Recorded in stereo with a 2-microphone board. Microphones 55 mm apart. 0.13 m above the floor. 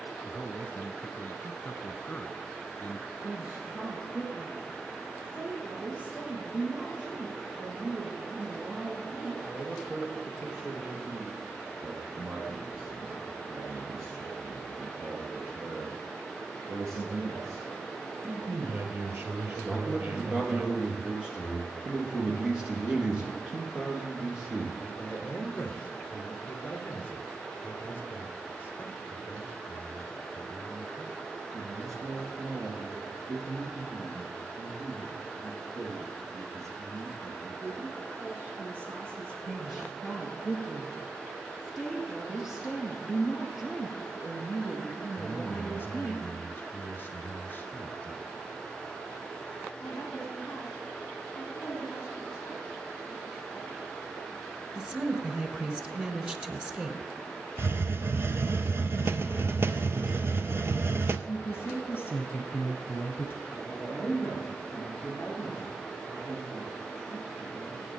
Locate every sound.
0.2 s a man speaking: 30° left (ahead or behind), 1.2 m
3.2 s a woman speaking: 25° right (ahead or behind), 5 m
9.4 s a man speaking: 40° right (ahead or behind), 3.5 m
11.8 s a man speaking: 65° right (ahead or behind), 3.5 m
18.2 s a man speaking: 50° right (ahead or behind), 3 m
19.6 s a man speaking: 15° right (ahead or behind), 3.5 m
24.8 s a man speaking: 30° left (ahead or behind), 2 m
31.5 s a man speaking: 70° right (ahead or behind), 5.5 m
37.6 s a woman speaking: 45° right (ahead or behind), 5 m
39.4 s a woman speaking: 5° right (ahead or behind), 3 m
45.2 s a man speaking: 35° left (ahead or behind), 2 m
49.8 s a woman speaking: 45° left (ahead or behind), 7 m
54.8 s a woman speaking: 15° right (ahead or behind), 1.5 m
57.6 s a hiss: 50° right (ahead or behind), 0.8 m
61.3 s a woman speaking: 45° left (ahead or behind), 1.8 m
63.5 s a man speaking: 5° right (ahead or behind), 7.5 m